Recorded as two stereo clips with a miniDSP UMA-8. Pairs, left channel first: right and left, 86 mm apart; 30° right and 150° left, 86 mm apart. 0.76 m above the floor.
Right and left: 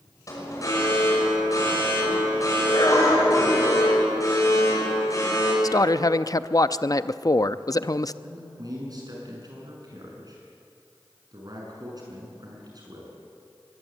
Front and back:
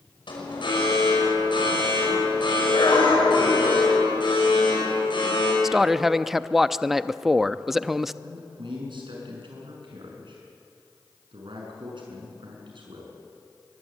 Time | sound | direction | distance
0.3 | an alarm | 40° right | 6 m
5.6 | a man speaking | 125° right | 0.6 m
8.2 | a man speaking | 130° left | 6.5 m